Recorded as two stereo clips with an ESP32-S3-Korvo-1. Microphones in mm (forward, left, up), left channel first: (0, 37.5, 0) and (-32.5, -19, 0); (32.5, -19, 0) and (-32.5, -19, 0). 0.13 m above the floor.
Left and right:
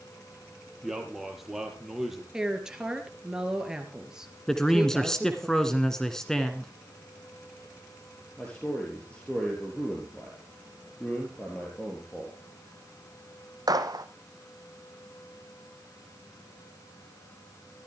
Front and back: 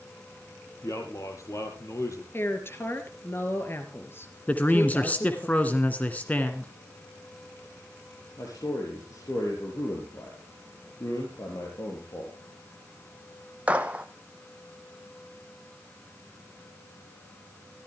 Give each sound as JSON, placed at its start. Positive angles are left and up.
{"t": 0.8, "sound": "a man speaking", "azimuth_deg": -35, "distance_m": 3.5}
{"t": 2.3, "sound": "a woman speaking", "azimuth_deg": -40, "distance_m": 3.0}
{"t": 4.5, "sound": "a man speaking", "azimuth_deg": -10, "distance_m": 1.4}
{"t": 8.4, "sound": "a man speaking", "azimuth_deg": -10, "distance_m": 3.5}
{"t": 13.7, "sound": "a gunshot", "azimuth_deg": -110, "distance_m": 1.2}